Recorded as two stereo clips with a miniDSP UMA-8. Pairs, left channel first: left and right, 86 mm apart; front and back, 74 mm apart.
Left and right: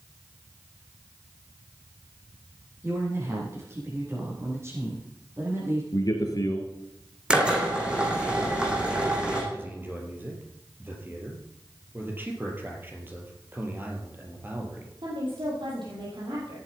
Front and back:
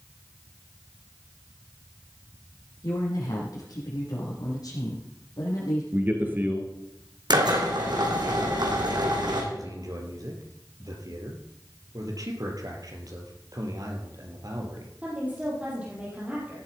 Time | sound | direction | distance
2.8 | a man speaking | 30° right | 7 m
5.9 | a man speaking | 120° left | 3 m
7.3 | a drill | 170° right | 4 m
9.5 | a man speaking | 155° right | 4 m
15.0 | a woman speaking | 110° right | 5 m